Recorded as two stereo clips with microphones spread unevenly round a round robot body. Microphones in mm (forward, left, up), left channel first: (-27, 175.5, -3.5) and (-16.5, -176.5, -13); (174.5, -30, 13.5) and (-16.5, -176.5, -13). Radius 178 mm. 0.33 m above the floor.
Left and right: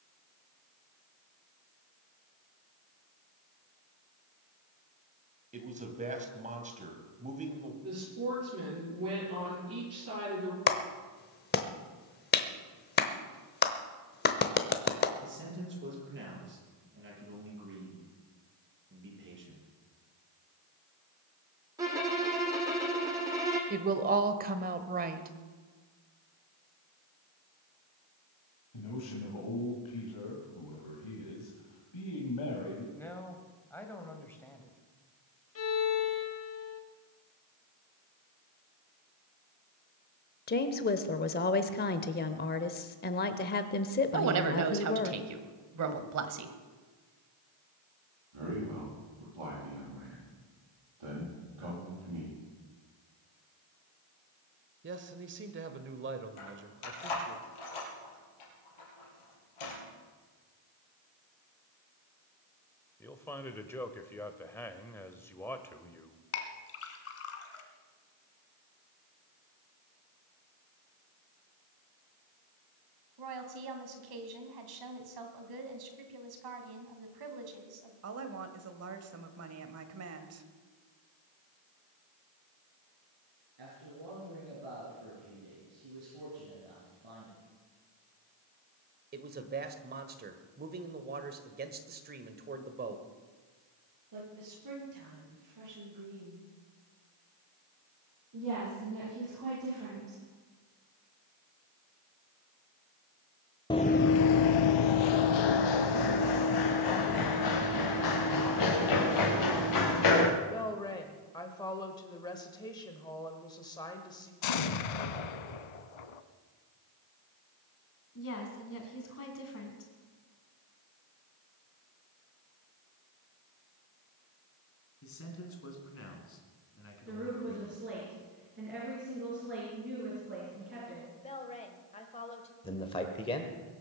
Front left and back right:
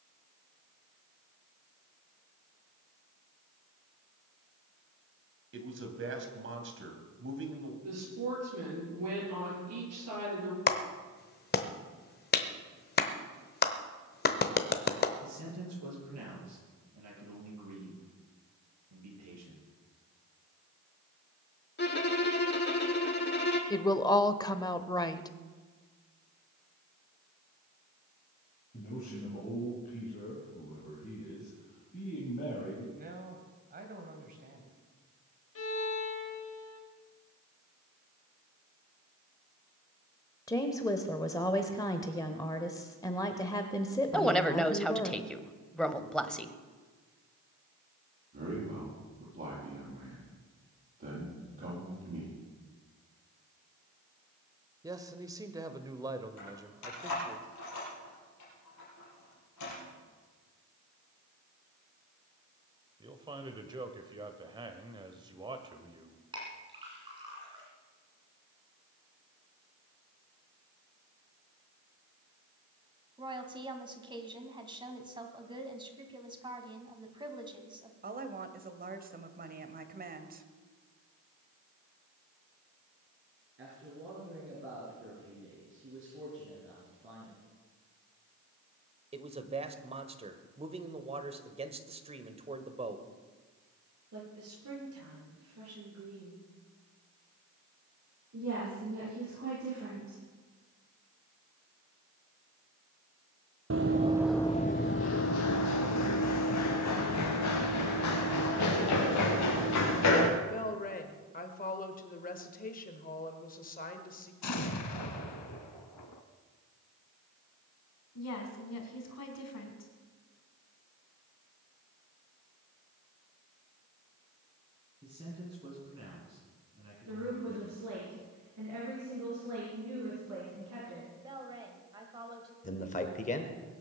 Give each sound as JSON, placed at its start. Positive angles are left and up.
{"t": 5.5, "sound": "a man speaking", "azimuth_deg": -155, "distance_m": 2.5}
{"t": 7.8, "sound": "a woman speaking", "azimuth_deg": -140, "distance_m": 7.5}
{"t": 10.7, "sound": "a clap", "azimuth_deg": 50, "distance_m": 0.9}
{"t": 15.2, "sound": "a man speaking", "azimuth_deg": -145, "distance_m": 7.0}
{"t": 21.8, "sound": "a violin", "azimuth_deg": -5, "distance_m": 2.5}
{"t": 23.7, "sound": "a woman speaking", "azimuth_deg": -35, "distance_m": 1.0}
{"t": 28.7, "sound": "a man speaking", "azimuth_deg": 105, "distance_m": 2.5}
{"t": 32.9, "sound": "a man speaking", "azimuth_deg": 175, "distance_m": 1.9}
{"t": 35.5, "sound": "a violin", "azimuth_deg": 50, "distance_m": 1.8}
{"t": 40.5, "sound": "a woman speaking", "azimuth_deg": 110, "distance_m": 0.9}
{"t": 44.1, "sound": "a woman speaking", "azimuth_deg": -55, "distance_m": 1.4}
{"t": 48.3, "sound": "a man speaking", "azimuth_deg": -105, "distance_m": 8.5}
{"t": 54.8, "sound": "a man speaking", "azimuth_deg": -90, "distance_m": 1.0}
{"t": 56.4, "sound": "keys jangling", "azimuth_deg": 75, "distance_m": 5.5}
{"t": 63.0, "sound": "a man speaking", "azimuth_deg": 170, "distance_m": 1.0}
{"t": 66.3, "sound": "a clink", "azimuth_deg": 140, "distance_m": 1.9}
{"t": 73.2, "sound": "a woman speaking", "azimuth_deg": -75, "distance_m": 2.5}
{"t": 78.0, "sound": "a woman speaking", "azimuth_deg": -115, "distance_m": 1.4}
{"t": 83.6, "sound": "a man speaking", "azimuth_deg": -110, "distance_m": 5.5}
{"t": 89.1, "sound": "a man speaking", "azimuth_deg": -120, "distance_m": 1.3}
{"t": 94.1, "sound": "a woman speaking", "azimuth_deg": -125, "distance_m": 7.0}
{"t": 98.3, "sound": "a woman speaking", "azimuth_deg": -130, "distance_m": 9.5}
{"t": 103.7, "sound": "running footsteps", "azimuth_deg": 170, "distance_m": 0.5}
{"t": 110.4, "sound": "a woman speaking", "azimuth_deg": 20, "distance_m": 1.5}
{"t": 114.4, "sound": "an explosion", "azimuth_deg": 80, "distance_m": 0.9}
{"t": 118.2, "sound": "a woman speaking", "azimuth_deg": 40, "distance_m": 3.0}
{"t": 125.0, "sound": "a man speaking", "azimuth_deg": 145, "distance_m": 3.0}
{"t": 127.1, "sound": "a woman speaking", "azimuth_deg": -150, "distance_m": 5.5}
{"t": 131.1, "sound": "a woman speaking", "azimuth_deg": 155, "distance_m": 1.7}
{"t": 132.6, "sound": "a man speaking", "azimuth_deg": 35, "distance_m": 1.5}